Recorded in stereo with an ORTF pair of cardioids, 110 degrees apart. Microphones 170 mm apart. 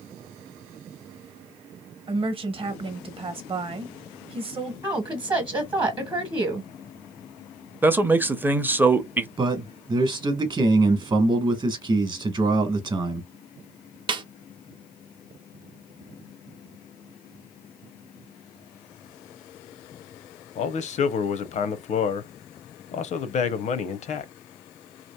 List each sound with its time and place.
2.1 s a woman speaking: 35° right, 1.1 m
4.8 s a woman speaking: 30° right, 1.1 m
7.8 s a man speaking: 10° right, 0.6 m
9.4 s a man speaking: 25° right, 1.2 m
14.1 s a snare drum: 30° right, 0.5 m
20.6 s a man speaking: 45° left, 0.6 m